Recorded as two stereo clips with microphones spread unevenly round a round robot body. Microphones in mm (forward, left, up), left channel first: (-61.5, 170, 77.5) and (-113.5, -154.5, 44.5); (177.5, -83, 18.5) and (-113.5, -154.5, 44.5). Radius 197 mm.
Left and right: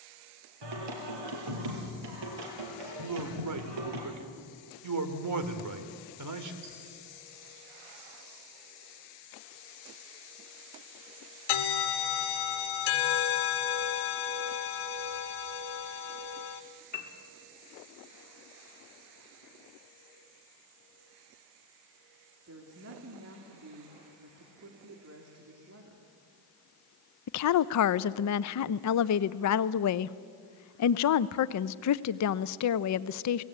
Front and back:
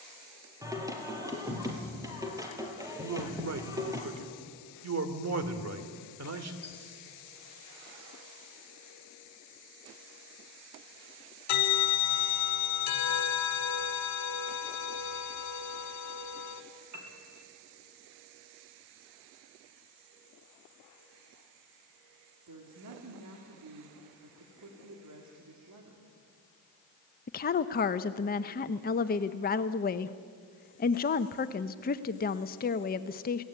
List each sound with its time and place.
0.6 s singing: 90° right, 4 m
3.0 s a man speaking: 130° right, 2.5 m
6.6 s a squeak: 45° right, 6.5 m
11.5 s a bell: 65° left, 1.3 m
16.9 s a piano: 145° left, 2.5 m
22.5 s a woman speaking: 140° right, 3 m
27.3 s a woman speaking: 60° left, 0.6 m